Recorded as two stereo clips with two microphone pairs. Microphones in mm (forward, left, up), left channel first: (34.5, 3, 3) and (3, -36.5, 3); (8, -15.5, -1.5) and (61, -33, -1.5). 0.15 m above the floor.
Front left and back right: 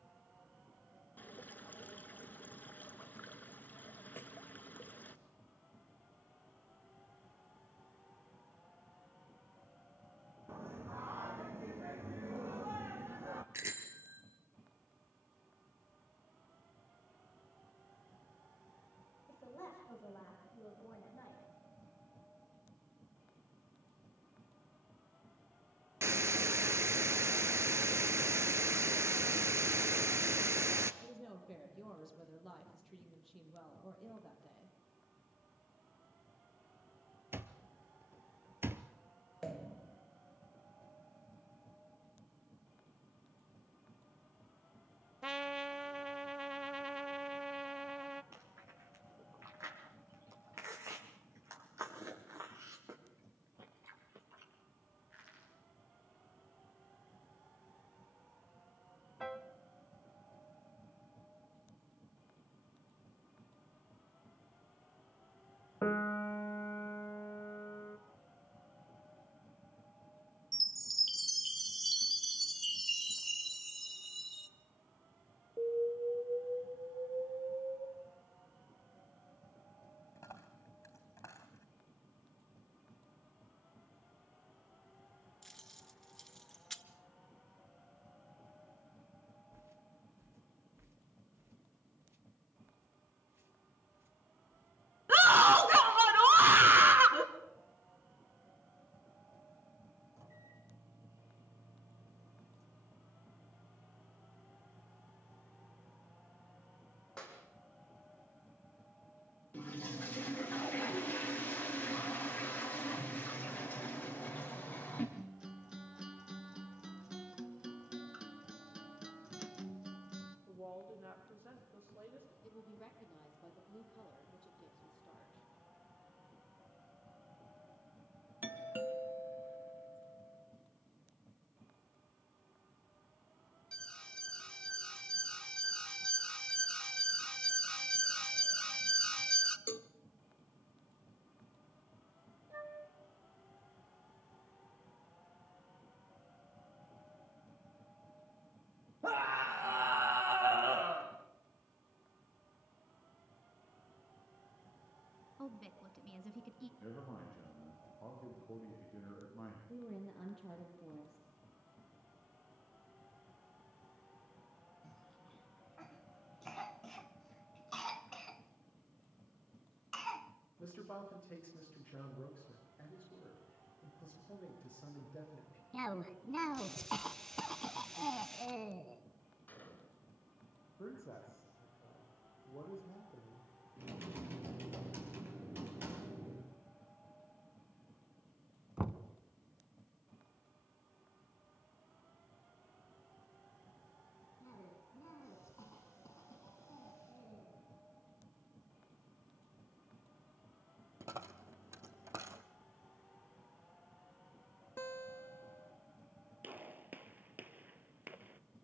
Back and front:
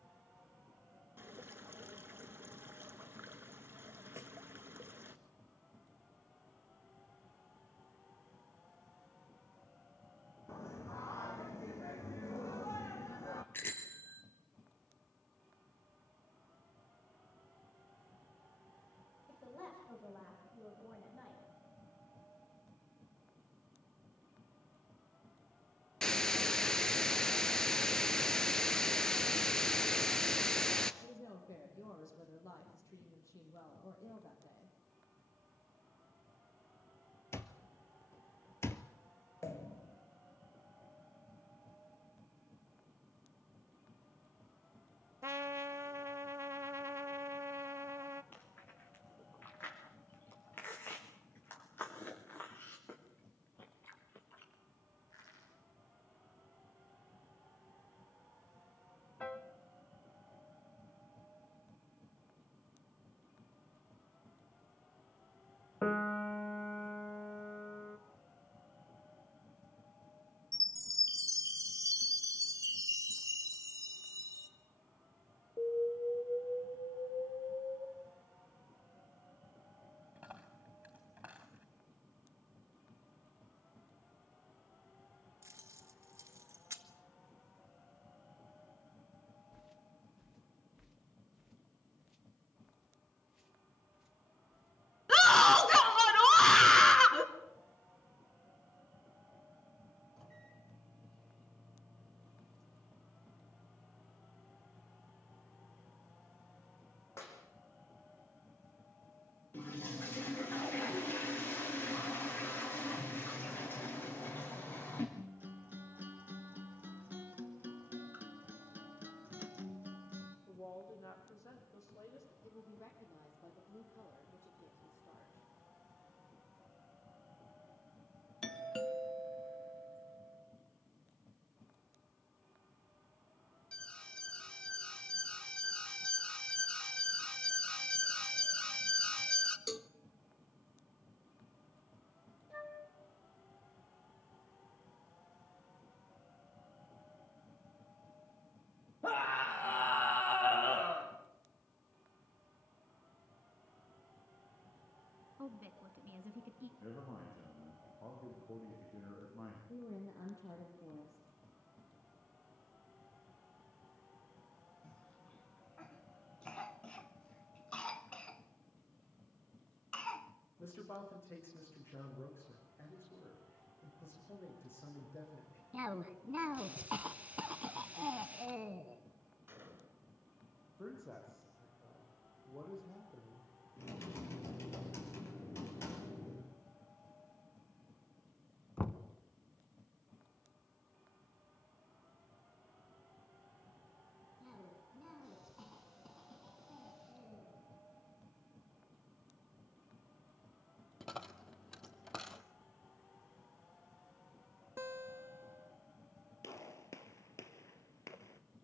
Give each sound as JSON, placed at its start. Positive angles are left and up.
{"t": 1.2, "sound": "dripping", "azimuth_deg": 15, "distance_m": 1.5}
{"t": 4.2, "sound": "a snare drum", "azimuth_deg": 10, "distance_m": 1.9}
{"t": 10.5, "sound": "singing", "azimuth_deg": -165, "distance_m": 1.6}
{"t": 13.5, "sound": "a bicycle bell", "azimuth_deg": -150, "distance_m": 2.5}
{"t": 19.3, "sound": "a woman speaking", "azimuth_deg": 95, "distance_m": 10.0}
{"t": 26.0, "sound": "a hiss", "azimuth_deg": -120, "distance_m": 1.1}
{"t": 31.0, "sound": "a woman speaking", "azimuth_deg": 140, "distance_m": 6.0}
{"t": 37.3, "sound": "an alarm clock", "azimuth_deg": -160, "distance_m": 1.3}
{"t": 39.4, "sound": "a pop", "azimuth_deg": 135, "distance_m": 2.0}
{"t": 45.2, "sound": "a trumpet", "azimuth_deg": -50, "distance_m": 0.6}
{"t": 48.3, "sound": "chewing", "azimuth_deg": -145, "distance_m": 4.0}
{"t": 55.1, "sound": "crushing", "azimuth_deg": 170, "distance_m": 8.5}
{"t": 59.2, "sound": "a piano", "azimuth_deg": 135, "distance_m": 1.1}
{"t": 65.8, "sound": "a piano", "azimuth_deg": 85, "distance_m": 1.1}
{"t": 70.5, "sound": "a chime", "azimuth_deg": -40, "distance_m": 1.9}
{"t": 75.6, "sound": "an alarm", "azimuth_deg": -170, "distance_m": 4.5}
{"t": 80.2, "sound": "a dropped coin", "azimuth_deg": 45, "distance_m": 3.0}
{"t": 85.4, "sound": "keys jangling", "azimuth_deg": -30, "distance_m": 1.4}
{"t": 89.5, "sound": "footsteps", "azimuth_deg": -100, "distance_m": 1.3}
{"t": 95.1, "sound": "a scream", "azimuth_deg": -120, "distance_m": 1.9}
{"t": 100.2, "sound": "a microwave", "azimuth_deg": -120, "distance_m": 4.0}
{"t": 107.2, "sound": "a clap", "azimuth_deg": 125, "distance_m": 6.0}
{"t": 109.5, "sound": "a toilet flushing", "azimuth_deg": 110, "distance_m": 4.5}
{"t": 115.2, "sound": "a guitar", "azimuth_deg": -60, "distance_m": 1.6}
{"t": 120.5, "sound": "a woman speaking", "azimuth_deg": -175, "distance_m": 8.0}
{"t": 122.4, "sound": "a woman speaking", "azimuth_deg": 125, "distance_m": 5.5}
{"t": 128.4, "sound": "a doorbell", "azimuth_deg": -125, "distance_m": 2.0}
{"t": 133.7, "sound": "an alarm", "azimuth_deg": 105, "distance_m": 0.9}
{"t": 139.7, "sound": "a cowbell", "azimuth_deg": 60, "distance_m": 0.5}
{"t": 142.5, "sound": "a flute", "azimuth_deg": -95, "distance_m": 6.0}
{"t": 149.0, "sound": "a scream", "azimuth_deg": -145, "distance_m": 4.5}
{"t": 155.4, "sound": "a woman speaking", "azimuth_deg": -25, "distance_m": 1.9}
{"t": 156.8, "sound": "a man speaking", "azimuth_deg": 125, "distance_m": 6.5}
{"t": 159.7, "sound": "a woman speaking", "azimuth_deg": 140, "distance_m": 4.0}
{"t": 164.8, "sound": "a cough", "azimuth_deg": 120, "distance_m": 1.0}
{"t": 170.6, "sound": "a man speaking", "azimuth_deg": 115, "distance_m": 9.0}
{"t": 175.7, "sound": "a cough", "azimuth_deg": -20, "distance_m": 1.2}
{"t": 179.5, "sound": "a gunshot", "azimuth_deg": 15, "distance_m": 2.5}
{"t": 180.8, "sound": "a man speaking", "azimuth_deg": 70, "distance_m": 9.0}
{"t": 183.8, "sound": "typing on a keyboard", "azimuth_deg": -165, "distance_m": 4.0}
{"t": 188.8, "sound": "knocking", "azimuth_deg": -165, "distance_m": 1.2}
{"t": 194.4, "sound": "a cough", "azimuth_deg": 65, "distance_m": 6.5}
{"t": 201.0, "sound": "a dropped coin", "azimuth_deg": -115, "distance_m": 1.3}
{"t": 204.8, "sound": "a guitar", "azimuth_deg": 15, "distance_m": 0.7}
{"t": 206.4, "sound": "a gunshot", "azimuth_deg": 180, "distance_m": 1.2}